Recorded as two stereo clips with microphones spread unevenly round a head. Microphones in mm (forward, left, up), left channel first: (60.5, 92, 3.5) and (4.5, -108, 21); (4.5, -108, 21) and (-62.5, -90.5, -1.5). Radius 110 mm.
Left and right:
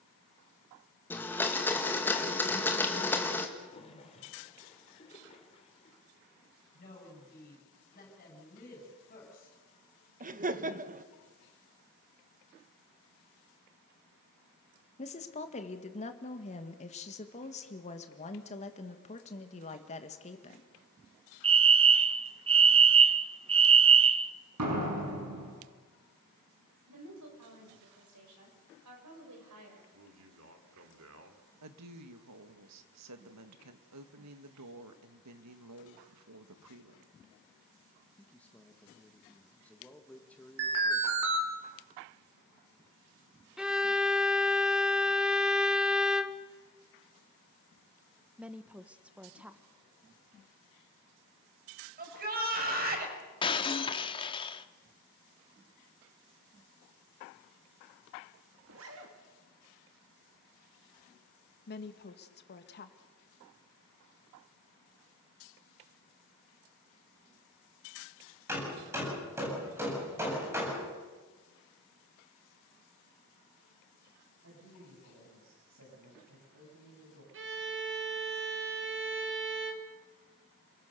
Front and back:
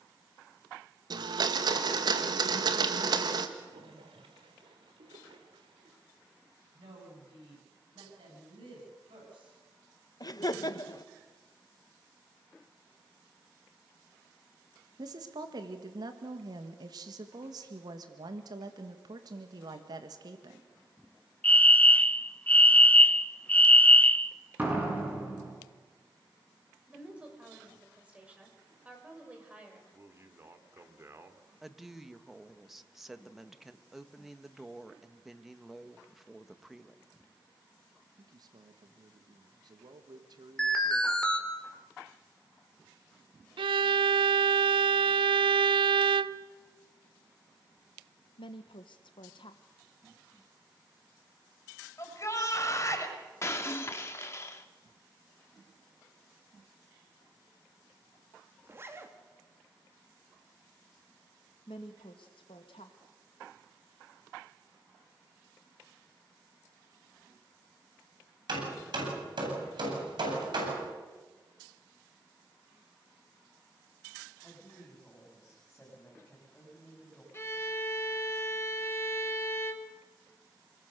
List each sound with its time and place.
1.1 s a blender: 155° left, 1.8 m
3.6 s a splash: 140° left, 3.5 m
6.7 s a woman speaking: 130° left, 9 m
10.2 s laughter: 50° right, 1.6 m
15.0 s a woman speaking: 135° left, 1.7 m
21.4 s a fire alarm: 105° right, 0.8 m
24.6 s a door slam: 125° right, 8.5 m
26.9 s a woman speaking: 120° right, 7 m
29.9 s a man speaking: 140° right, 3.5 m
31.6 s a woman speaking: 110° right, 1.7 m
38.2 s a man speaking: 155° left, 2.0 m
40.6 s an alarm: 95° right, 6 m
43.6 s a violin: 170° left, 0.6 m
48.4 s a woman speaking: 20° right, 1.0 m
52.0 s a shout: 60° right, 6.5 m
53.4 s breaking glass: 5° left, 1.0 m
58.6 s a zipper: 140° right, 3 m
61.7 s a woman speaking: 35° left, 2.0 m
68.5 s hammering: 175° left, 8.5 m
74.4 s a woman speaking: 85° right, 7 m
77.3 s a violin: 75° right, 2.5 m